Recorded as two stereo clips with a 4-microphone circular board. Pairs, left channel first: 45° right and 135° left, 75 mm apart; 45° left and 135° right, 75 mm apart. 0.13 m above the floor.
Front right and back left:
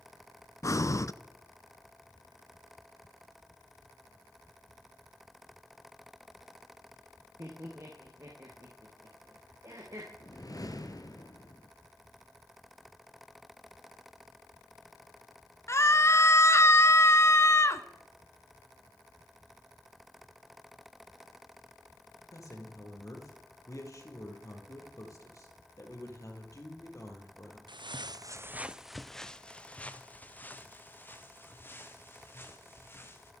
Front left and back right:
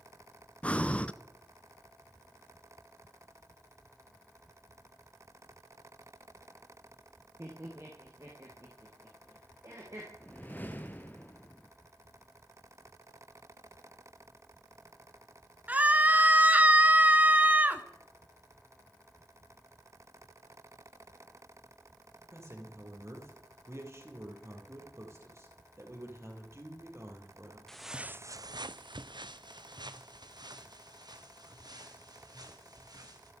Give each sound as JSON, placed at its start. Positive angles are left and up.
{"t": 0.6, "sound": "breathing", "azimuth_deg": -20, "distance_m": 0.7}
{"t": 7.4, "sound": "laughter", "azimuth_deg": 180, "distance_m": 3.5}
{"t": 10.2, "sound": "a whoosh", "azimuth_deg": -20, "distance_m": 1.4}
{"t": 15.7, "sound": "a scream", "azimuth_deg": -75, "distance_m": 1.4}
{"t": 22.3, "sound": "a man speaking", "azimuth_deg": -85, "distance_m": 4.5}
{"t": 27.7, "sound": "footsteps", "azimuth_deg": 130, "distance_m": 0.6}